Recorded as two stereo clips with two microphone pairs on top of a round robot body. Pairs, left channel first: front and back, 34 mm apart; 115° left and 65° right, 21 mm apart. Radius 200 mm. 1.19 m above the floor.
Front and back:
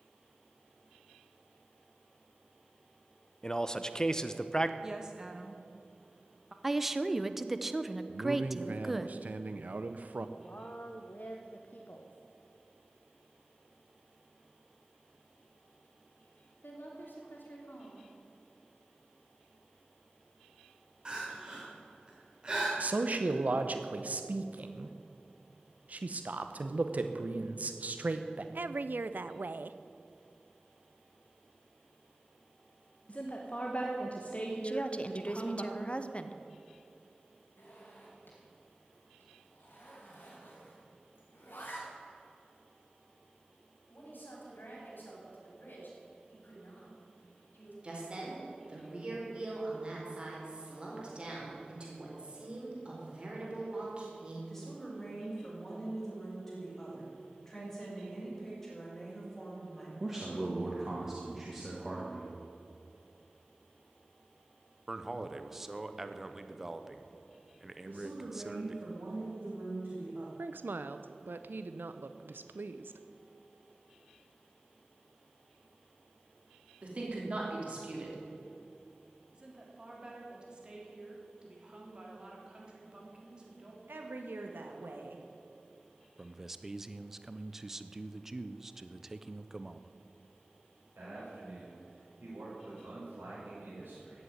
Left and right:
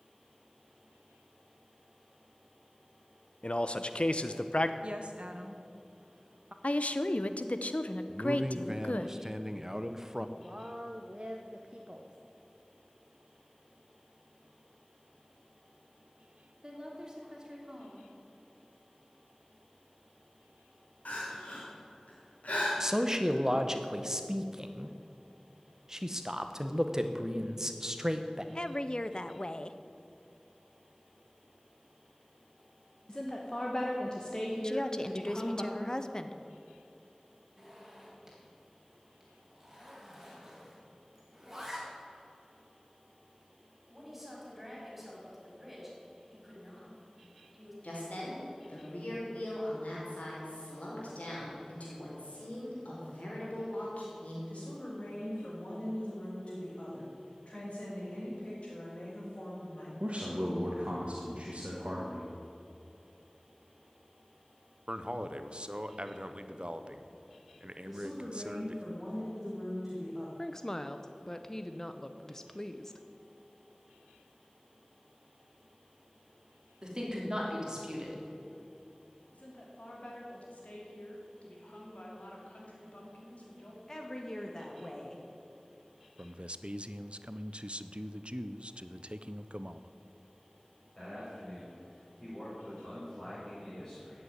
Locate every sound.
3.4 s a man speaking: 70° left, 0.8 m
4.8 s a woman speaking: 105° right, 1.2 m
6.6 s a woman speaking: 100° left, 0.7 m
8.1 s a man speaking: 140° right, 0.7 m
10.4 s a woman speaking: 20° right, 1.2 m
16.6 s a woman speaking: 10° right, 3 m
21.1 s crying: 120° left, 3.5 m
22.8 s a man speaking: 135° right, 0.9 m
28.6 s a woman speaking: 160° left, 0.7 m
33.1 s a woman speaking: 50° left, 1.4 m
34.6 s a woman speaking: 50° left, 1.1 m
37.6 s a zipper: 10° left, 3.5 m
43.9 s a woman speaking: 15° left, 6.5 m
47.8 s a woman speaking: 125° left, 4 m
54.5 s a woman speaking: 80° left, 6.5 m
60.0 s a man speaking: 100° right, 1.9 m
64.9 s a man speaking: 100° right, 1.1 m
67.8 s a woman speaking: 155° right, 2 m
70.4 s a woman speaking: straight behind, 0.7 m
76.8 s a woman speaking: 130° right, 3 m
79.3 s a woman speaking: 120° left, 3.5 m
83.9 s a woman speaking: 175° left, 1.6 m
86.2 s a man speaking: 100° right, 0.6 m
91.0 s a man speaking: 175° right, 6 m